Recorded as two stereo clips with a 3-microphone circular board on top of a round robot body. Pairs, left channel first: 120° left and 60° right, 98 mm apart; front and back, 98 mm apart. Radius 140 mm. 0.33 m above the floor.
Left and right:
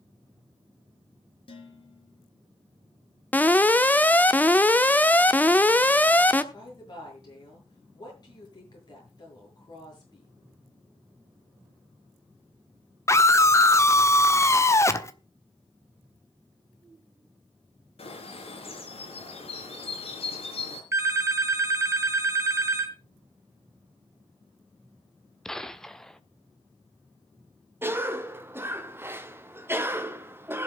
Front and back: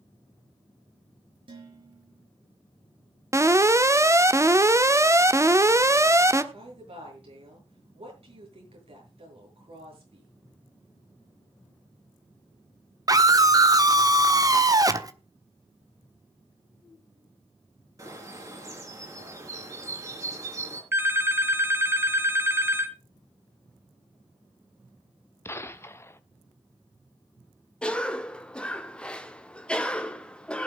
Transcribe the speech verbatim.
What do you think of that fellow Crosby?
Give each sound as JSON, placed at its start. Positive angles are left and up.
{"t": 1.5, "sound": "dishes clattering", "azimuth_deg": 150, "distance_m": 5.0}
{"t": 3.3, "sound": "an alarm", "azimuth_deg": 175, "distance_m": 1.4}
{"t": 6.5, "sound": "a woman speaking", "azimuth_deg": 165, "distance_m": 8.5}
{"t": 13.1, "sound": "a scream", "azimuth_deg": 160, "distance_m": 1.8}
{"t": 18.0, "sound": "a bird", "azimuth_deg": 125, "distance_m": 4.5}
{"t": 20.9, "sound": "a phone ringing", "azimuth_deg": -115, "distance_m": 1.7}
{"t": 25.4, "sound": "a gunshot", "azimuth_deg": 40, "distance_m": 1.4}
{"t": 27.8, "sound": "a cough", "azimuth_deg": -65, "distance_m": 1.3}